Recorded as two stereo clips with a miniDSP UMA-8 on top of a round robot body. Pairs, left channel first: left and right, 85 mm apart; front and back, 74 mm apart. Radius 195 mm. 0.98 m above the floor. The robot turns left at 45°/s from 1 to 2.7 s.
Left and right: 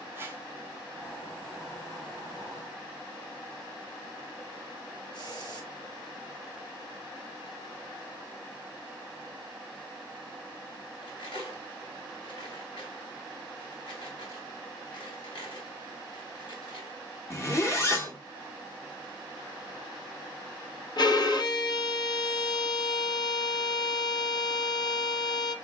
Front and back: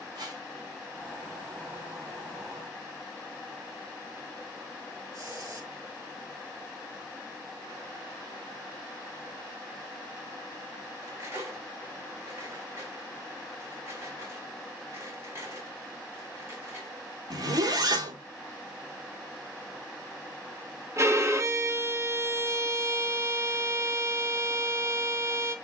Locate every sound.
0.1 s a whoosh: 155° right, 1.6 m
5.1 s a hiss: 130° left, 7.5 m
11.0 s cutlery clinking: 120° left, 4 m
17.3 s a zipper: 150° left, 2 m
21.0 s a violin: 130° left, 1.5 m